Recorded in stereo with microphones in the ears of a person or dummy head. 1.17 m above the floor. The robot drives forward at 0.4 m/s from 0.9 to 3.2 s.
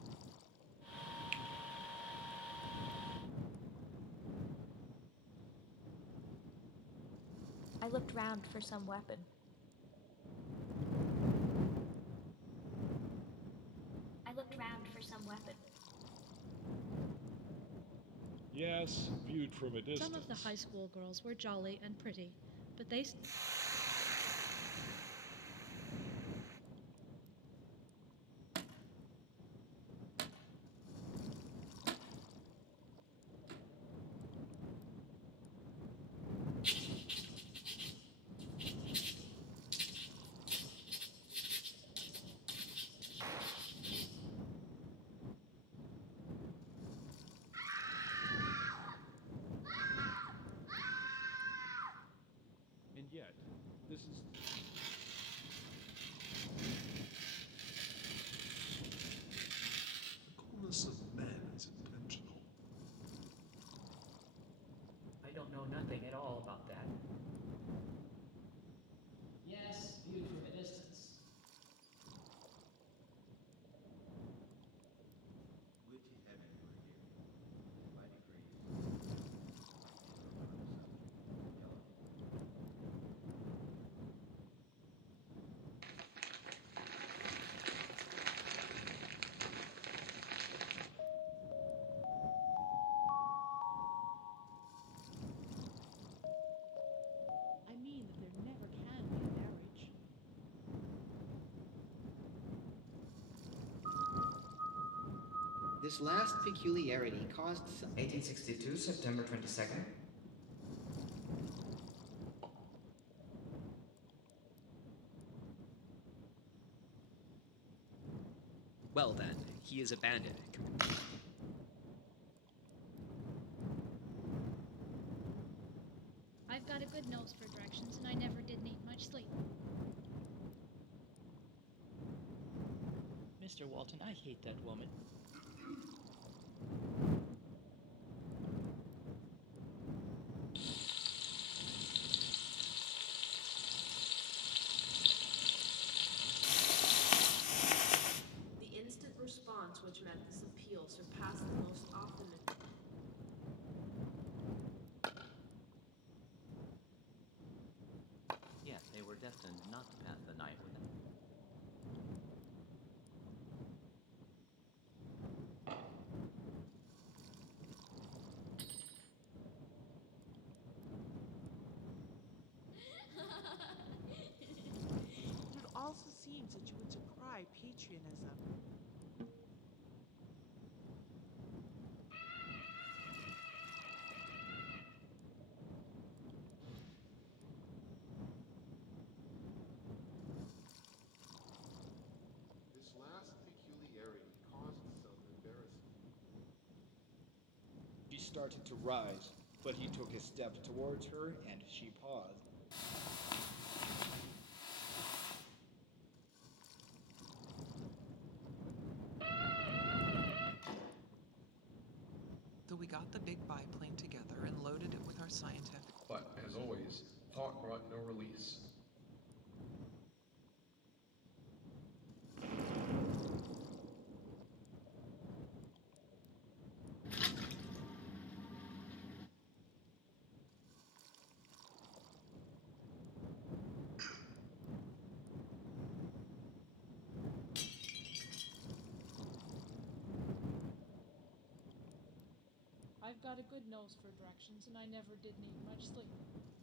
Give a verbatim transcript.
I looked round for some weapon. I looked round for some weapon. Yes, viewed from a distance. Some of the high school girls were jolly and pretty, but they... St- Yet, this is... The coolness of men is intentional. I don't know nothing at all about that. Yes, viewed from a distance. Witty Hemingway here, by degrees. This last peculiarity caused some... eighteen sixty-two, September twenty-second. Well then, he is abandoned. I've got a good nose for directions, and I never did need much sleep. Mister Walton, I hate that woman. The instant response which met this appeal surpassed the most often. Yes, they were destined not to pass the night with him. Seems that you would decry patriotism. This last peculiarity caused some embarrassment. She started to rise, but he took a step towards her and she paused. We got the big biplane together and loaded it with our scientific... But, as always, thought brought no release. I've got a good nose for directions, and I never did need much sleep.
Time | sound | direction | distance
1.3 | a finger snap | 50° right (ahead or behind) | 1.3 m
7.8 | a woman speaking | 25° left (ahead or behind) | 0.7 m
14.2 | a woman speaking | 5° right (ahead or behind) | 4 m
18.5 | a man speaking | 40° right (ahead or behind) | 0.9 m
20.0 | a woman speaking | 50° right (ahead or behind) | 0.8 m
23.2 | a hiss | 20° right (ahead or behind) | 0.6 m
28.6 | a thud | 60° right (ahead or behind) | 1.2 m
36.6 | writing | 5° right (ahead or behind) | 2.5 m
43.2 | a gunshot | 15° right (ahead or behind) | 0.8 m
47.5 | a scream | 10° right (ahead or behind) | 0.6 m
53.0 | a man speaking | 10° left (ahead or behind) | 0.8 m
54.3 | tearing paper | 60° right (ahead or behind) | 3 m
60.3 | a man speaking | 80° left | 3 m
65.2 | a man speaking | 10° right (ahead or behind) | 4.5 m
69.4 | a man speaking | 85° left | 9 m
71.8 | a squeak | 45° right (ahead or behind) | 8 m
75.8 | a man speaking | 70° right (ahead or behind) | 5 m
85.8 | a rattle | 45° right (ahead or behind) | 1.1 m
91.0 | an alarm | 85° left | 1.0 m
97.7 | a woman speaking | 25° right (ahead or behind) | 0.7 m
103.8 | a siren | 30° right (ahead or behind) | 5.5 m
105.8 | a man speaking | 45° right (ahead or behind) | 2.5 m
108.0 | a man speaking | 55° left (ahead or behind) | 5 m
112.4 | a pop | 30° right (ahead or behind) | 3.5 m
119.0 | a man speaking | 65° left (ahead or behind) | 0.8 m
120.8 | chewing | 15° right (ahead or behind) | 3 m
126.5 | a woman speaking | 45° right (ahead or behind) | 1.0 m
133.4 | a man speaking | 30° right (ahead or behind) | 0.8 m
135.3 | throat clearing | 40° right (ahead or behind) | 7 m
140.6 | frying | 25° left (ahead or behind) | 1.5 m
146.4 | a whoosh | 40° left (ahead or behind) | 1.6 m
148.6 | a woman speaking | 60° right (ahead or behind) | 3.5 m
152.5 | chopping | 15° right (ahead or behind) | 1.5 m
158.6 | a man speaking | 30° left (ahead or behind) | 1.1 m
165.7 | an explosion | 35° right (ahead or behind) | 1.1 m
168.6 | cutlery clinking | 65° right (ahead or behind) | 1.1 m
172.7 | laughter | 85° left | 2.5 m
175.5 | a woman speaking | 15° left (ahead or behind) | 0.7 m
179.2 | a guitar | 35° right (ahead or behind) | 0.8 m
182.1 | a scream | 30° left (ahead or behind) | 9.5 m
186.6 | a thud | 25° right (ahead or behind) | 9.5 m
192.7 | a man speaking | 20° left (ahead or behind) | 4.5 m
198.1 | a man speaking | 30° right (ahead or behind) | 1.3 m
202.7 | a whoosh | 20° left (ahead or behind) | 2 m
209.2 | a scream | 20° right (ahead or behind) | 1.0 m
210.6 | a door slam | 25° left (ahead or behind) | 7.5 m
212.7 | a woman speaking | 90° right | 0.7 m
216.1 | a man speaking | 10° right (ahead or behind) | 5.5 m
222.4 | an explosion | 40° right (ahead or behind) | 1.2 m
227.1 | a splash | 10° left (ahead or behind) | 1.6 m
234.0 | a cough | 70° right (ahead or behind) | 3 m
237.6 | dishes clattering | 65° left (ahead or behind) | 2 m
243.0 | a woman speaking | 20° right (ahead or behind) | 0.8 m